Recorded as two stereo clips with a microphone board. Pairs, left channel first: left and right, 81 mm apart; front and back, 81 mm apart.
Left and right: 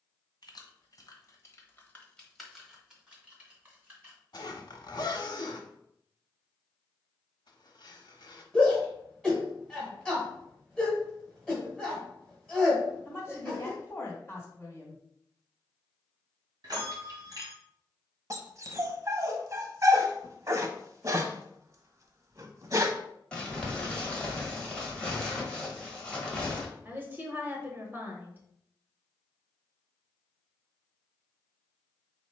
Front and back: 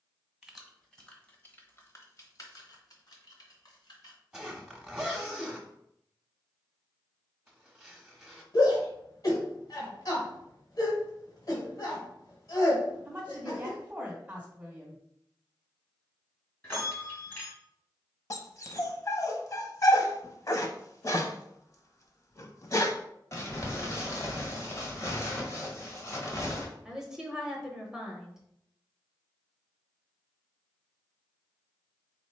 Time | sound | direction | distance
0.4 | keys jangling | 100° left | 1.4 m
4.3 | a zipper | 100° left | 0.9 m
8.5 | a shout | 10° right | 1.5 m
13.1 | a woman speaking | 115° left | 1.6 m
16.6 | a bell | 55° right | 1.6 m
18.3 | a dog barking | 45° right | 0.5 m
23.3 | crumpling | 15° left | 1.3 m
26.9 | a woman speaking | 110° right | 1.0 m